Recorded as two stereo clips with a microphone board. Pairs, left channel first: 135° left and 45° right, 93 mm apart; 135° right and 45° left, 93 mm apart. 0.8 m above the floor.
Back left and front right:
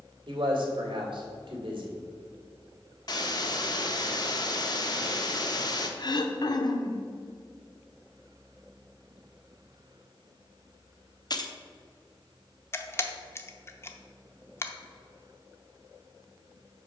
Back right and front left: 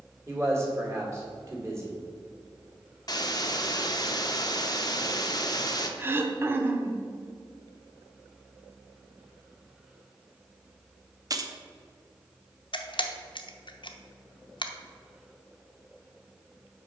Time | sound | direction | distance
0.3 | a man speaking | 15° right | 2.0 m
3.1 | a hiss | straight behind | 0.8 m
6.0 | throat clearing | 105° left | 0.6 m
11.3 | keys jangling | 95° left | 0.6 m
12.7 | a camera shutter | 165° right | 0.6 m